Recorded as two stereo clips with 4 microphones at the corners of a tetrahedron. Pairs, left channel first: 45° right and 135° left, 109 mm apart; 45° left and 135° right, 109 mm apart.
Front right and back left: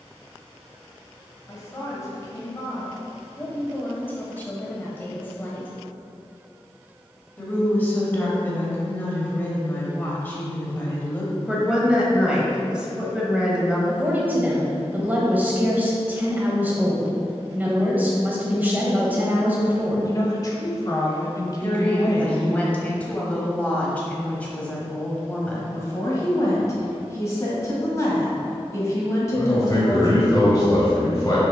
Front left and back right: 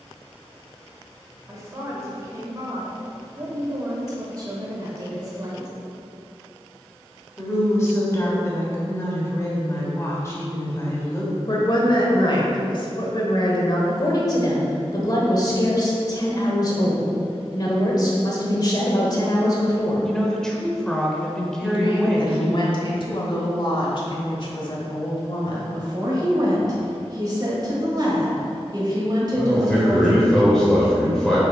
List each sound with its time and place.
1.5 s a woman speaking: 90° right, 1.4 m
3.4 s a woman speaking: 105° right, 1.0 m
7.4 s a woman speaking: 10° left, 1.3 m
11.5 s a woman speaking: 60° left, 1.3 m
13.9 s a woman speaking: 70° left, 1.1 m
20.0 s a woman speaking: 35° right, 1.0 m
21.6 s a woman speaking: 25° left, 1.3 m
25.5 s a woman speaking: 95° right, 1.8 m
29.4 s a man speaking: 40° right, 1.8 m